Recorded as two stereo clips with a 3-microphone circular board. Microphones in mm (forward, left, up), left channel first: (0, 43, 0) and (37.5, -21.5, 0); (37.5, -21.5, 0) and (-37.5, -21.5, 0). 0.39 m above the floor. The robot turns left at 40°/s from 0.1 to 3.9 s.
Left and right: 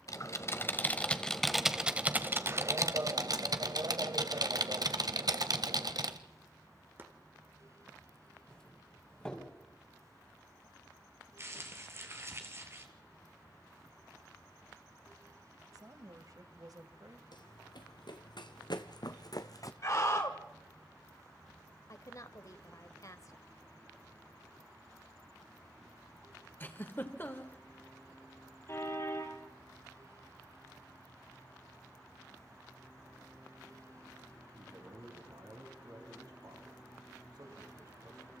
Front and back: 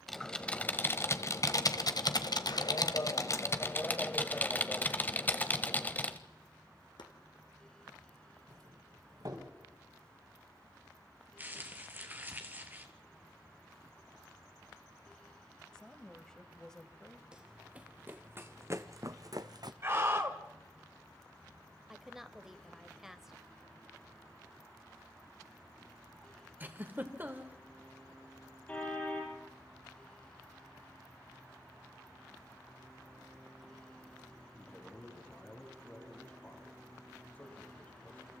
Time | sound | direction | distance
0.1 | typing on a keyboard | 85° left | 1.3 m
7.0 | chopping | straight ahead | 2.5 m
8.5 | a doorbell | 160° right | 4 m
11.4 | crumpling | 115° right | 2 m
15.7 | a woman speaking | 80° right | 2 m
17.3 | running footsteps | 100° left | 1.7 m
19.8 | a scream | 140° left | 1.9 m
21.9 | a woman speaking | 95° left | 1.5 m
26.6 | a giggle | 145° left | 1.6 m
28.7 | a car horn | 70° left | 7 m
34.6 | a man speaking | 65° right | 3.5 m